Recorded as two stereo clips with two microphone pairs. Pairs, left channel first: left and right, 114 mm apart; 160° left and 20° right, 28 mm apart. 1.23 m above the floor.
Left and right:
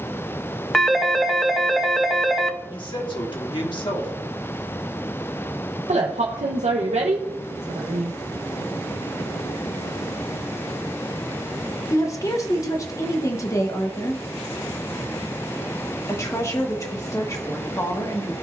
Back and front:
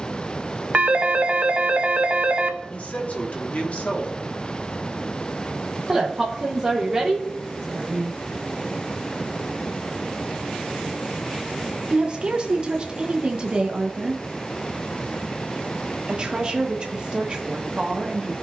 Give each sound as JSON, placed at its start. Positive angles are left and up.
{"t": 0.7, "sound": "a phone ringing", "azimuth_deg": 0, "distance_m": 0.7}
{"t": 2.7, "sound": "a man speaking", "azimuth_deg": 135, "distance_m": 1.4}
{"t": 5.9, "sound": "a woman speaking", "azimuth_deg": -95, "distance_m": 0.9}
{"t": 11.9, "sound": "a woman speaking", "azimuth_deg": 30, "distance_m": 0.8}
{"t": 16.1, "sound": "a woman speaking", "azimuth_deg": 30, "distance_m": 1.6}